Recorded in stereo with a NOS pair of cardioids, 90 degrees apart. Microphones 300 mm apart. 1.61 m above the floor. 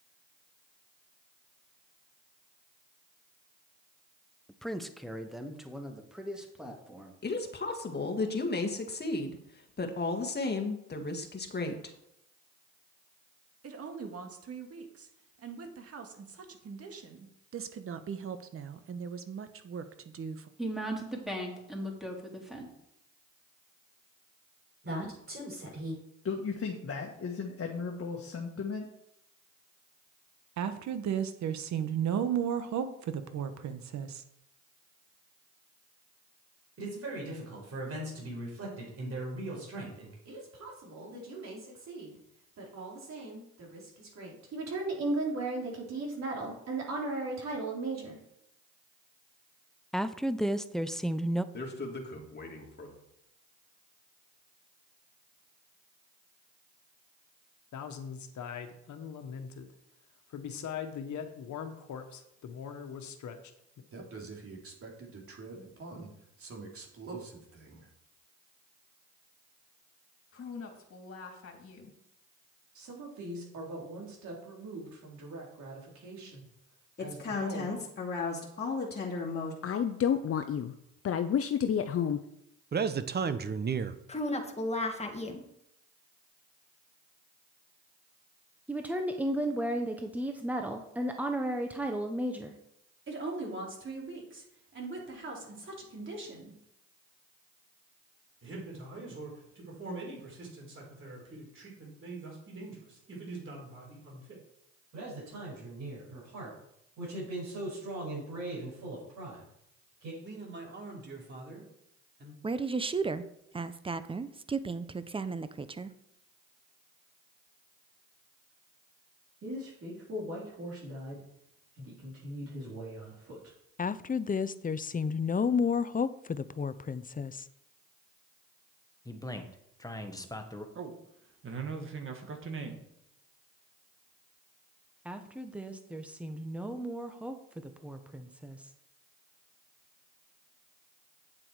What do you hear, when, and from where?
4.5 s a man speaking: straight ahead, 0.8 m; by 7.1 s 5° right, 3 m
7.2 s a woman speaking: 35° left, 1.9 m
13.6 s a woman speaking: 50° right, 2 m
17.5 s a woman speaking: 45° right, 1.1 m
20.6 s a woman speaking: straight ahead, 3.5 m
24.8 s a woman speaking: 45° right, 6.5 m
26.2 s a man speaking: 50° left, 1.5 m
30.6 s a woman speaking: 70° right, 1.2 m
36.8 s a man speaking: 55° right, 5.5 m
40.2 s a woman speaking: 60° right, 4.5 m
44.5 s a woman speaking: 60° right, 4 m
49.9 s a woman speaking: straight ahead, 0.7 m
51.5 s a man speaking: 35° left, 2.5 m
57.7 s a man speaking: 70° left, 1.5 m
63.9 s a man speaking: 50° right, 3.5 m
70.3 s a woman speaking: 50° left, 2.5 m
72.8 s a woman speaking: 70° right, 4.5 m
77.0 s a woman speaking: 35° left, 2.5 m
79.6 s a woman speaking: 50° left, 0.7 m
82.7 s a man speaking: 35° right, 0.9 m
84.1 s a woman speaking: 20° left, 1.9 m
88.7 s a woman speaking: 5° right, 1.0 m
93.1 s a woman speaking: 40° right, 4.5 m
98.4 s a man speaking: 45° right, 5.5 m
104.9 s a man speaking: 65° right, 6 m
110.2 s a man speaking: 35° right, 3.5 m
112.4 s a woman speaking: 20° right, 0.8 m
119.4 s a man speaking: 50° right, 4 m
123.8 s a woman speaking: 25° left, 0.6 m
129.1 s a man speaking: 10° left, 1.5 m
130.8 s a man speaking: 40° right, 2 m
135.1 s a woman speaking: 5° right, 1.4 m